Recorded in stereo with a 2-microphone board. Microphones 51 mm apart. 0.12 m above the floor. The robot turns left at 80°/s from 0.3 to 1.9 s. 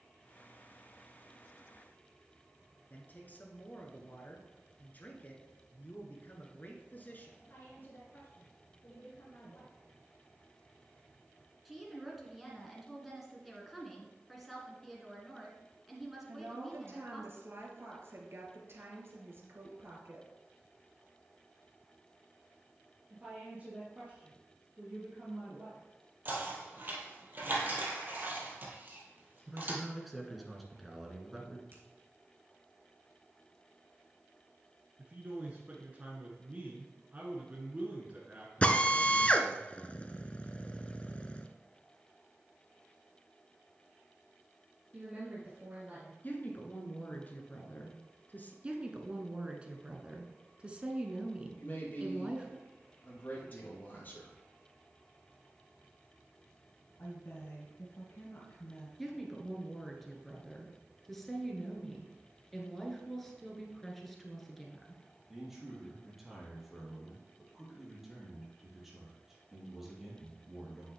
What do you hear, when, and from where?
2.9 s a man speaking: 35° left (ahead or behind), 1.5 m
7.4 s a woman speaking: 45° left (ahead or behind), 2 m
11.7 s a woman speaking: centre (ahead or behind), 1.5 m
16.3 s a woman speaking: 55° right (ahead or behind), 2.5 m
23.1 s a woman speaking: 25° right (ahead or behind), 3.5 m
26.2 s knocking: 40° right (ahead or behind), 2.5 m
29.5 s a man speaking: centre (ahead or behind), 1.7 m
31.7 s a finger snap: 50° right (ahead or behind), 2 m
35.0 s a man speaking: 30° right (ahead or behind), 1.6 m
38.6 s a drill: 25° left (ahead or behind), 0.7 m
44.9 s a woman speaking: 30° right (ahead or behind), 1.8 m
46.2 s a woman speaking: 35° left (ahead or behind), 1.4 m
48.6 s a woman speaking: 20° right (ahead or behind), 1.2 m
51.6 s a man speaking: 35° left (ahead or behind), 3 m
57.0 s a woman speaking: 55° left (ahead or behind), 3 m
59.0 s a woman speaking: centre (ahead or behind), 1.8 m
65.3 s a man speaking: 5° right (ahead or behind), 3.5 m